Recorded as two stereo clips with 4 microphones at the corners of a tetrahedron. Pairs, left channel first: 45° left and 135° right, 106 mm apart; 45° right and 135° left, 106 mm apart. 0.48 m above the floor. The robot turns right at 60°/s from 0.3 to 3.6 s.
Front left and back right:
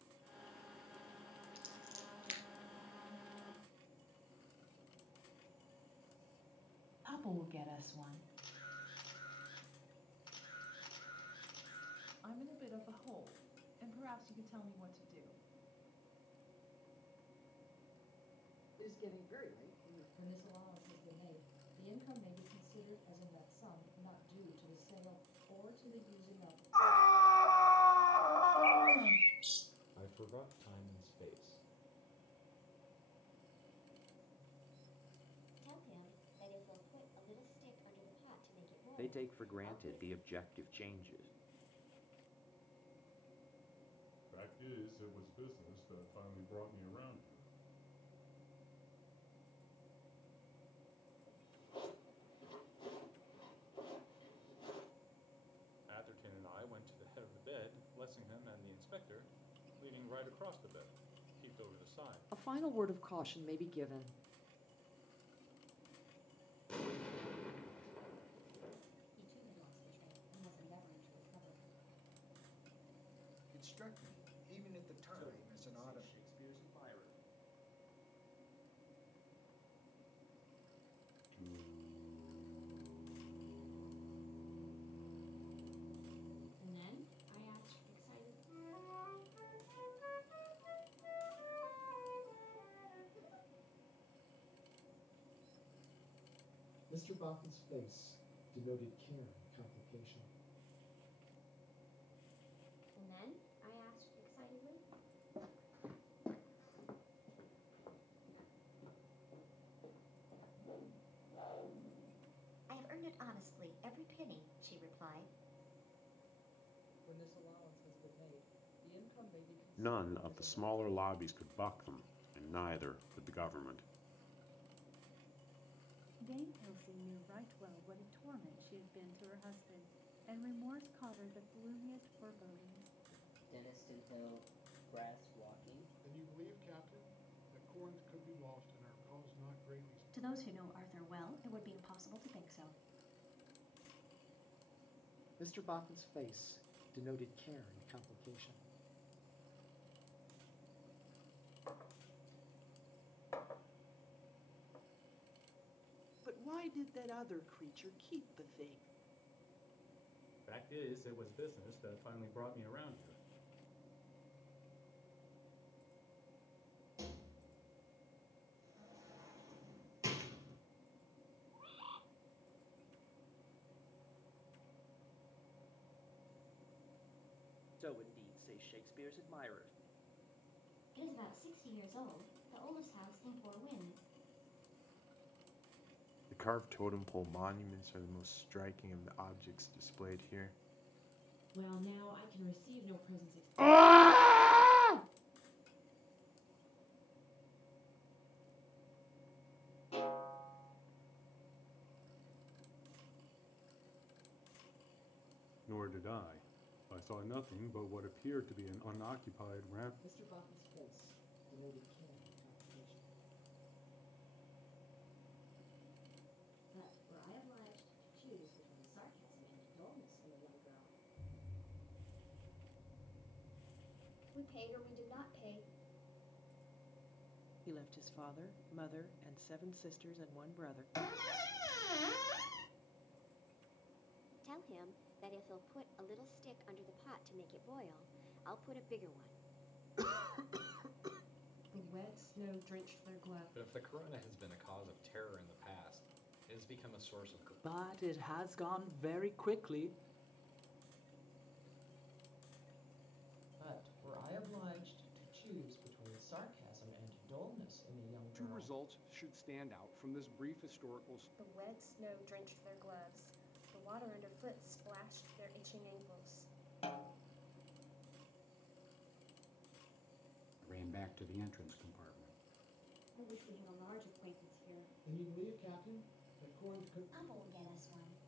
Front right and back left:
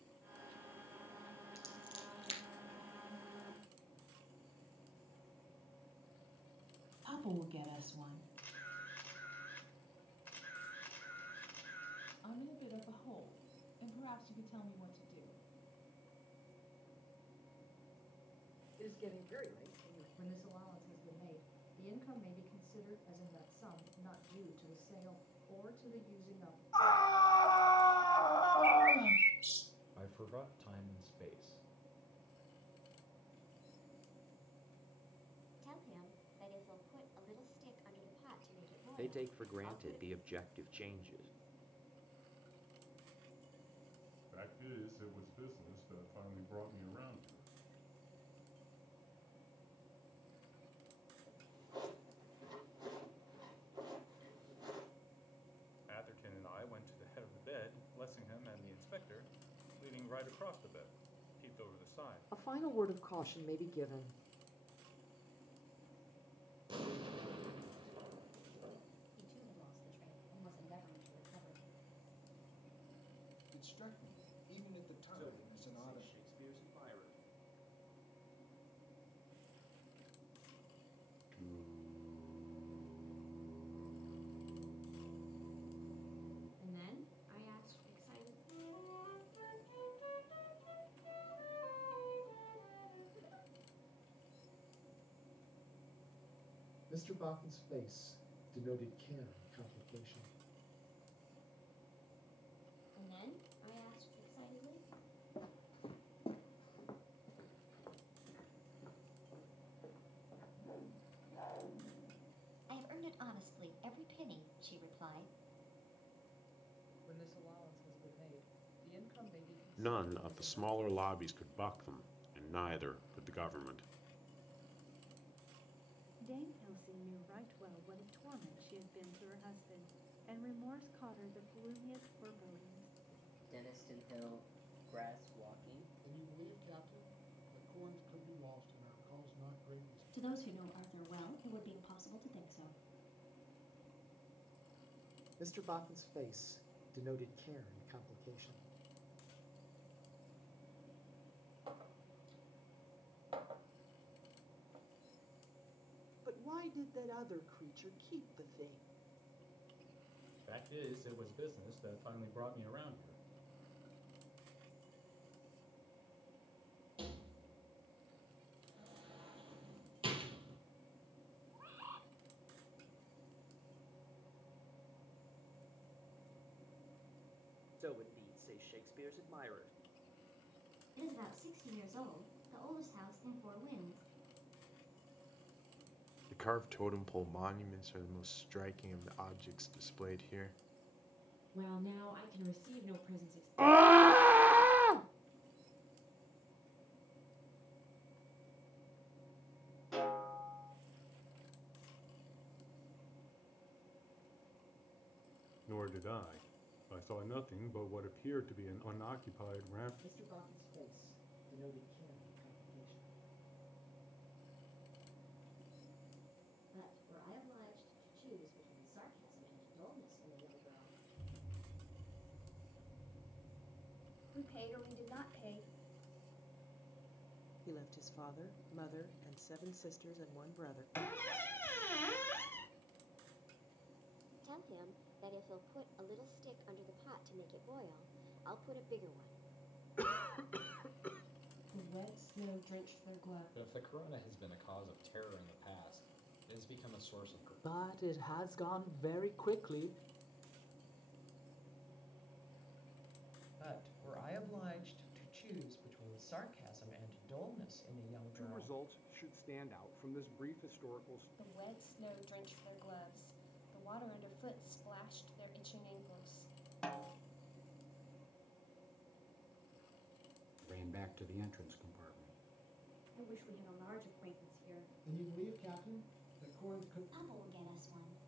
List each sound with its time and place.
1.6 s scissors: 105° right, 3 m; by 2.4 s 55° right, 3 m
7.0 s a woman speaking: 155° left, 3 m
8.4 s a camera shutter: 25° left, 1.9 m
12.2 s a woman speaking: 50° right, 2.5 m
18.8 s a man speaking: 20° left, 1.6 m
20.2 s a woman speaking: 30° left, 4.5 m
26.7 s a scream: 5° right, 2 m
28.6 s a bird: 160° right, 2 m
30.0 s a man speaking: 55° left, 1.3 m
35.6 s a woman speaking: 50° left, 3 m
39.0 s a man speaking: 85° left, 0.8 m
44.3 s a man speaking: 80° left, 2.5 m
51.3 s a drawer: 85° left, 7 m
55.9 s a man speaking: 105° right, 1.6 m
62.3 s a woman speaking: 40° right, 0.9 m
66.7 s an explosion: 125° left, 1.9 m
69.2 s a woman speaking: 45° left, 8 m
73.5 s a man speaking: 50° right, 3 m
75.1 s a man speaking: 95° left, 4 m
81.3 s singing: 55° left, 4.5 m
86.6 s a woman speaking: 70° left, 6 m
88.5 s a flute: 30° right, 3.5 m
93.1 s a giggle: 85° left, 6.5 m
96.9 s a man speaking: 40° left, 7 m
103.0 s a woman speaking: 15° right, 2.0 m
104.9 s footsteps: 100° right, 1.6 m; by 110.5 s 30° left, 5 m
110.6 s a whoosh: 15° left, 1.5 m
112.7 s a woman speaking: 160° left, 2.5 m
117.1 s a woman speaking: 45° left, 2.5 m
119.8 s a man speaking: 50° left, 0.8 m
126.2 s a woman speaking: 175° right, 1.3 m
133.1 s footsteps: 40° left, 4.5 m; by 135.9 s 95° left, 3 m
136.0 s a man speaking: 150° left, 1.7 m
140.1 s a woman speaking: 40° right, 3.5 m
145.4 s a man speaking: 110° left, 1.3 m
151.7 s a clink: 105° left, 1.2 m
156.2 s a woman speaking: 140° left, 1.2 m
160.5 s a man speaking: 100° left, 2 m
167.0 s a rattle: 165° left, 1.9 m
171.5 s a bird: 160° right, 1.2 m
177.8 s a man speaking: 105° left, 1.3 m
181.0 s a woman speaking: 80° left, 5 m
186.3 s a man speaking: 30° left, 0.8 m
191.5 s a woman speaking: 80° left, 7 m
193.6 s a scream: 160° left, 0.8 m
199.9 s a snare drum: 45° left, 6.5 m
205.7 s a man speaking: 5° left, 0.9 m
210.0 s a man speaking: 60° left, 7 m
216.7 s a woman speaking: 90° left, 5.5 m
221.2 s an explosion: 85° left, 7 m
224.3 s a woman speaking: 25° left, 3 m
227.7 s a woman speaking: 25° right, 0.8 m
230.9 s a squeak: 10° left, 0.6 m
234.4 s a woman speaking: 125° left, 0.9 m
240.0 s a cough: 110° right, 1.1 m
241.7 s a woman speaking: 80° right, 2.5 m
243.6 s a man speaking: 35° right, 2.5 m
247.6 s a man speaking: 55° right, 1.1 m
253.6 s a woman speaking: 130° right, 2 m
258.4 s a man speaking: 45° right, 0.7 m
261.4 s a woman speaking: 75° right, 2 m
266.8 s a snare drum: 35° left, 2 m
270.6 s a man speaking: 95° left, 1.1 m
273.1 s a woman speaking: 70° left, 7 m
275.1 s a man speaking: 40° left, 2.5 m
277.1 s a woman speaking: 165° left, 4 m